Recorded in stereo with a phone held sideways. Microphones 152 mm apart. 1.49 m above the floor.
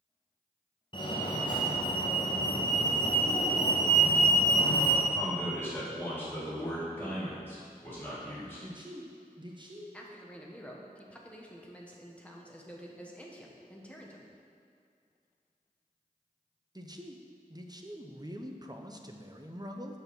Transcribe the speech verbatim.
Tom noticed at once that the word diamonds was not used. The Qing, the Qing, after the reign of Nero, the population commenced in towns as noted as Antium and Tarentum. Did she, did she really promise to marry him, Ruggle?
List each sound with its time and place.
0.9 s a fire alarm: 30° left (ahead or behind), 1.1 m
5.1 s a man speaking: 15° left (ahead or behind), 3 m
8.6 s a man speaking: 30° right (ahead or behind), 0.8 m
9.9 s a man speaking: 10° left (ahead or behind), 1.1 m
16.8 s a man speaking: 25° right (ahead or behind), 0.7 m